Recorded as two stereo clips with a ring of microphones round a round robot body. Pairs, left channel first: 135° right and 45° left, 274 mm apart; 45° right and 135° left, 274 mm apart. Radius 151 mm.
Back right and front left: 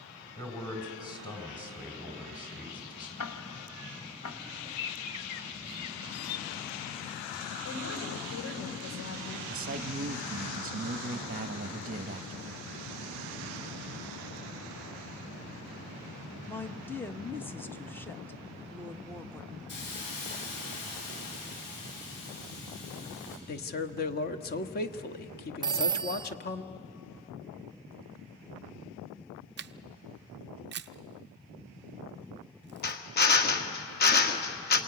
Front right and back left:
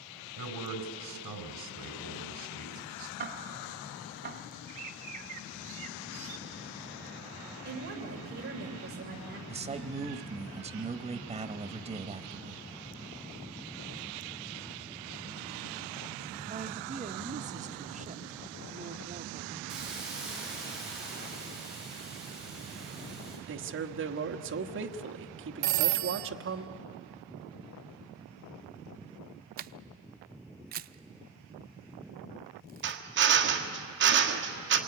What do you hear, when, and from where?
0.4 s a man speaking: 150° left, 4 m
3.2 s ticking: 170° right, 1.0 m
4.7 s a bird: 165° right, 1.0 m
7.7 s a woman speaking: 175° right, 3 m
9.5 s a man speaking: 80° left, 0.9 m
16.5 s a woman speaking: 150° left, 1.0 m
19.7 s a hiss: 135° right, 8 m
23.5 s a man speaking: 175° left, 1.2 m
25.6 s a phone ringing: 120° left, 0.6 m
29.6 s a camera shutter: 85° left, 0.5 m
32.8 s a drill: 175° left, 1.7 m